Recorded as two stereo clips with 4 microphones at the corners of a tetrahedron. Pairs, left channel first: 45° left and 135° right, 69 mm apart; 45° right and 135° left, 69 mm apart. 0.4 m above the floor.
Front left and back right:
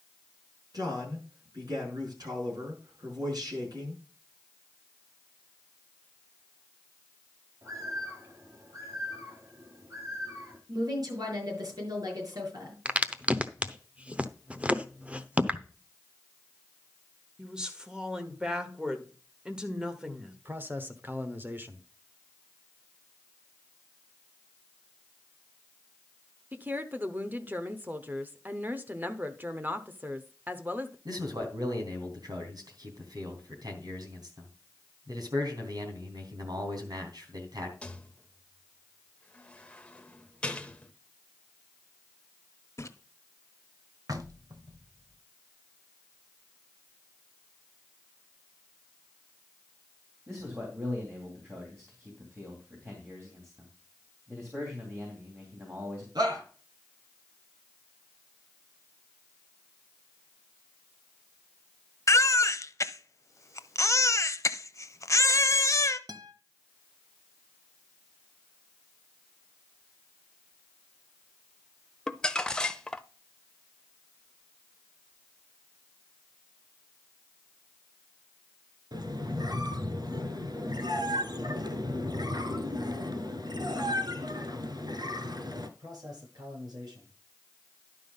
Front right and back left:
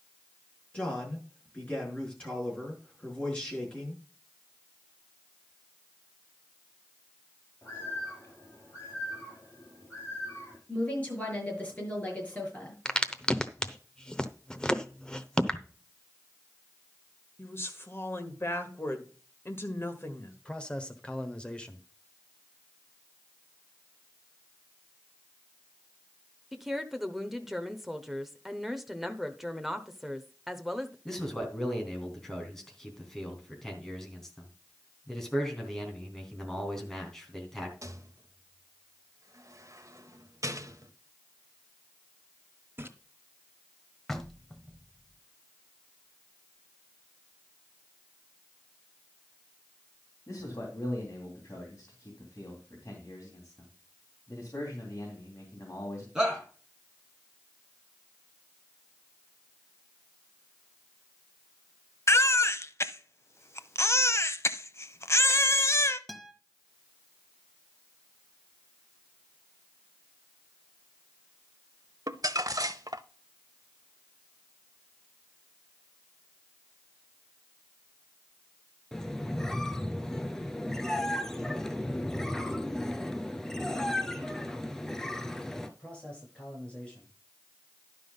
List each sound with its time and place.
0.7 s a man speaking: 120° right, 6.5 m
7.6 s a bird: 95° right, 5 m
10.7 s a woman speaking: 115° right, 5.5 m
12.8 s a crack: 100° right, 0.8 m
17.4 s a woman speaking: 65° right, 1.7 m
20.4 s a man speaking: 105° right, 1.2 m
26.5 s a woman speaking: 140° right, 0.9 m
31.1 s a man speaking: 130° right, 3 m
37.8 s a rattle: 115° left, 0.8 m
42.8 s a splash: 85° left, 1.1 m
44.1 s knocking: 130° right, 1.2 m
50.3 s a man speaking: 85° right, 3 m
56.1 s a shout: 145° right, 3.5 m
62.1 s a baby crying: straight ahead, 0.5 m
66.1 s a guitar: 135° right, 0.9 m
72.1 s crumpling: 125° left, 0.6 m
78.9 s a squeak: 130° right, 1.0 m
85.8 s a man speaking: 120° right, 7.5 m